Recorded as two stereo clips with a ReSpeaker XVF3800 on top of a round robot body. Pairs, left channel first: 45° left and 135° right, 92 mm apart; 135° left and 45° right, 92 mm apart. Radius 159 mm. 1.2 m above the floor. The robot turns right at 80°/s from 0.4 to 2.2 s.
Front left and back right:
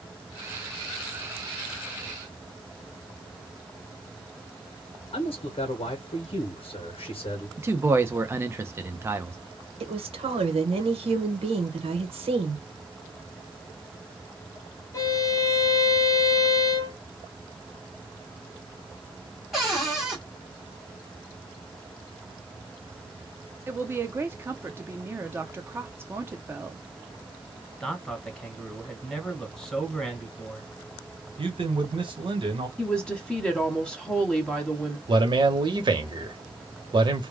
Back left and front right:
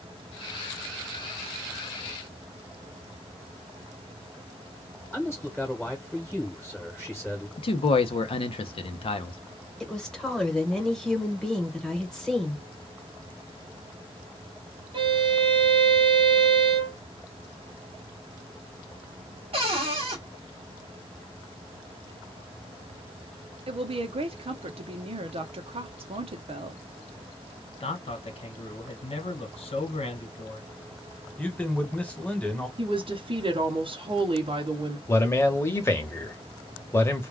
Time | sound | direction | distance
5.1 | a man speaking | 50° left | 0.9 m
7.6 | a man speaking | 160° left | 0.5 m
9.8 | a woman speaking | 140° right | 1.2 m
14.9 | a violin | 10° right | 0.7 m
19.5 | a cupboard door | 45° right | 0.8 m
23.7 | a woman speaking | 65° right | 0.6 m
27.8 | a man speaking | 130° left | 1.3 m
31.4 | a man speaking | 150° right | 1.4 m
32.8 | a woman speaking | 35° right | 1.0 m
35.1 | a man speaking | 165° right | 1.1 m